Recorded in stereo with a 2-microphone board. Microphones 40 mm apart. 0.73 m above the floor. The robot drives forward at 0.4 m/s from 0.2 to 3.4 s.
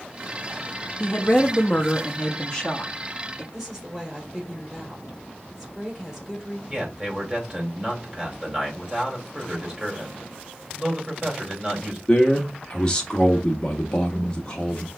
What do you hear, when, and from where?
1.0 s a woman speaking: 30° left (ahead or behind), 0.6 m; by 3.4 s 15° left (ahead or behind), 1.1 m
3.5 s a woman speaking: 5° right (ahead or behind), 3 m
6.7 s a man speaking: 15° right (ahead or behind), 2.5 m
12.1 s a man speaking: 20° left (ahead or behind), 1.0 m